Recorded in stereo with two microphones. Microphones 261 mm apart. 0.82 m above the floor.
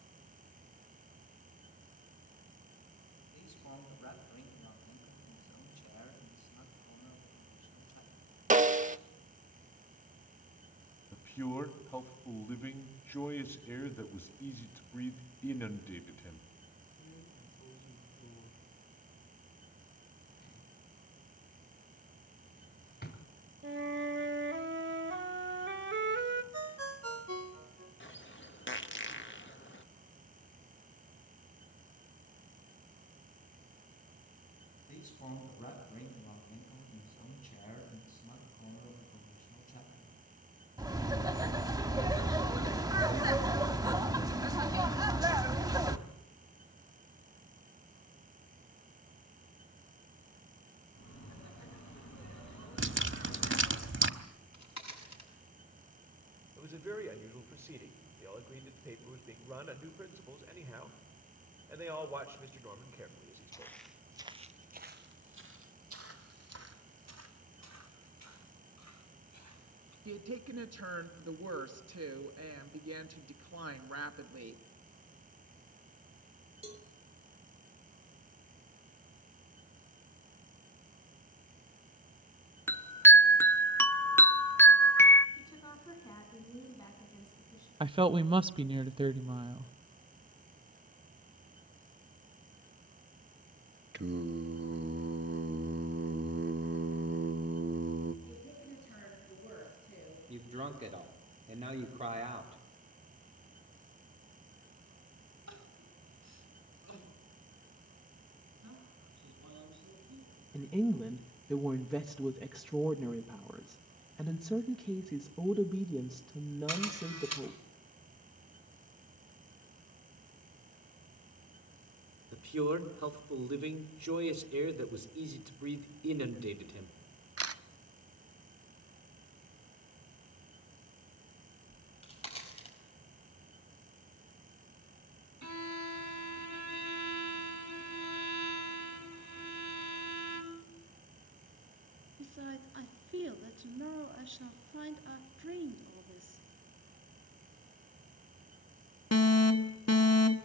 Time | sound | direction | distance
3.3 | a man speaking | 80° left | 5.5 m
8.5 | a snare drum | 30° right (ahead or behind) | 0.6 m
11.1 | a man speaking | 10° left (ahead or behind) | 1.6 m
17.0 | a drawer | 35° left (ahead or behind) | 1.9 m
23.6 | a flute | 40° right (ahead or behind) | 0.8 m
26.5 | a ringtone | 60° right (ahead or behind) | 1.2 m
28.0 | a bird | 40° left (ahead or behind) | 1.3 m
34.9 | a man speaking | 30° left (ahead or behind) | 7.5 m
40.8 | laughter | 15° right (ahead or behind) | 1.3 m
51.0 | laughter | 80° left | 6 m
52.8 | dripping | 45° right (ahead or behind) | 1.4 m
54.2 | a crack | 80° left | 6.5 m
56.6 | a man speaking | 10° right (ahead or behind) | 3 m
63.5 | footsteps | 15° left (ahead or behind) | 0.8 m
70.0 | a woman speaking | 60° right (ahead or behind) | 1.4 m
76.6 | a cowbell | 20° right (ahead or behind) | 2.5 m
82.7 | a chime | 10° left (ahead or behind) | 0.8 m
85.4 | a woman speaking | 15° left (ahead or behind) | 7 m
87.8 | a woman speaking | 20° right (ahead or behind) | 0.7 m
93.9 | singing | 40° right (ahead or behind) | 1.0 m
98.2 | a woman speaking | 40° left (ahead or behind) | 8 m
100.3 | a man speaking | 25° right (ahead or behind) | 2.5 m
105.5 | crying | 70° right (ahead or behind) | 2.5 m
108.6 | a man speaking | 75° right (ahead or behind) | 9.5 m
110.5 | a woman speaking | centre (ahead or behind) | 1.0 m
116.7 | a camera shutter | 60° right (ahead or behind) | 3 m
122.3 | a man speaking | 80° right | 1.8 m
127.4 | a camera shutter | 55° right (ahead or behind) | 0.6 m
131.7 | a crack | 20° left (ahead or behind) | 5.5 m
135.4 | a violin | 75° right (ahead or behind) | 1.6 m
142.2 | a woman speaking | 45° right (ahead or behind) | 1.5 m
149.1 | an alarm | 65° left (ahead or behind) | 1.4 m